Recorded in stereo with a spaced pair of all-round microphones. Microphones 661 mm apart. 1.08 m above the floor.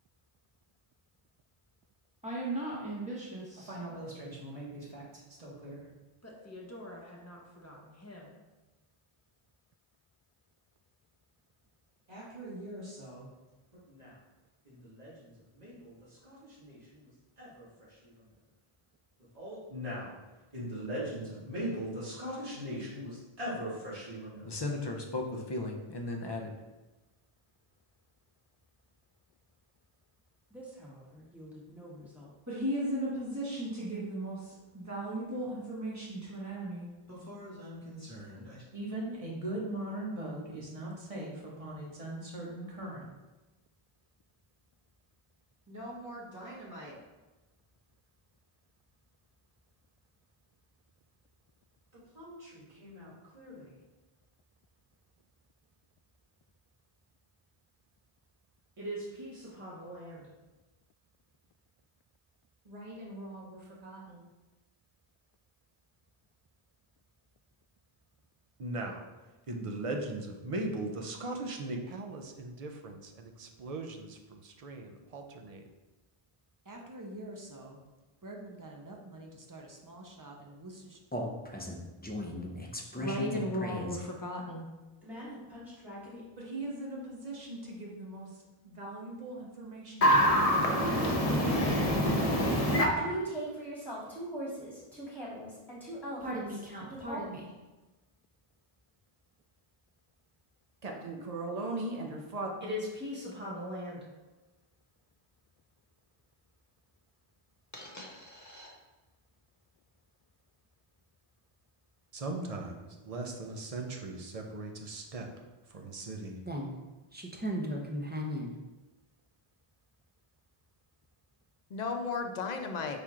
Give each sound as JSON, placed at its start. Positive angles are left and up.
{"t": 2.2, "sound": "a woman speaking", "side_deg": -10, "distance_m": 1.3}
{"t": 3.6, "sound": "a man speaking", "side_deg": -60, "distance_m": 1.4}
{"t": 6.2, "sound": "a woman speaking", "side_deg": 25, "distance_m": 0.9}
{"t": 12.1, "sound": "a woman speaking", "side_deg": -75, "distance_m": 2.0}
{"t": 13.9, "sound": "a man speaking", "side_deg": -80, "distance_m": 1.5}
{"t": 19.7, "sound": "a man speaking", "side_deg": -65, "distance_m": 1.6}
{"t": 24.4, "sound": "a man speaking", "side_deg": 40, "distance_m": 0.6}
{"t": 30.5, "sound": "a woman speaking", "side_deg": 0, "distance_m": 1.0}
{"t": 32.5, "sound": "a woman speaking", "side_deg": -25, "distance_m": 1.1}
{"t": 37.1, "sound": "a man speaking", "side_deg": -25, "distance_m": 1.5}
{"t": 38.7, "sound": "a woman speaking", "side_deg": -55, "distance_m": 1.2}
{"t": 45.7, "sound": "a woman speaking", "side_deg": -25, "distance_m": 1.0}
{"t": 51.9, "sound": "a woman speaking", "side_deg": -70, "distance_m": 2.5}
{"t": 58.8, "sound": "a woman speaking", "side_deg": -50, "distance_m": 1.0}
{"t": 62.6, "sound": "a woman speaking", "side_deg": -70, "distance_m": 1.0}
{"t": 68.6, "sound": "a man speaking", "side_deg": -55, "distance_m": 0.6}
{"t": 71.9, "sound": "a man speaking", "side_deg": -65, "distance_m": 0.6}
{"t": 76.7, "sound": "a woman speaking", "side_deg": -30, "distance_m": 0.6}
{"t": 81.1, "sound": "a man speaking", "side_deg": 15, "distance_m": 0.6}
{"t": 83.0, "sound": "a woman speaking", "side_deg": 30, "distance_m": 0.7}
{"t": 85.0, "sound": "a woman speaking", "side_deg": -5, "distance_m": 2.0}
{"t": 86.4, "sound": "a woman speaking", "side_deg": -85, "distance_m": 1.2}
{"t": 90.0, "sound": "a scream", "side_deg": 60, "distance_m": 0.9}
{"t": 93.0, "sound": "a woman speaking", "side_deg": 5, "distance_m": 2.0}
{"t": 96.2, "sound": "a woman speaking", "side_deg": -10, "distance_m": 0.9}
{"t": 100.8, "sound": "a woman speaking", "side_deg": -70, "distance_m": 0.9}
{"t": 102.6, "sound": "a woman speaking", "side_deg": -15, "distance_m": 1.3}
{"t": 107.7, "sound": "a dropped coin", "side_deg": 25, "distance_m": 0.8}
{"t": 112.1, "sound": "a man speaking", "side_deg": -60, "distance_m": 0.7}
{"t": 116.5, "sound": "a woman speaking", "side_deg": -15, "distance_m": 0.6}
{"t": 121.7, "sound": "a woman speaking", "side_deg": 80, "distance_m": 0.7}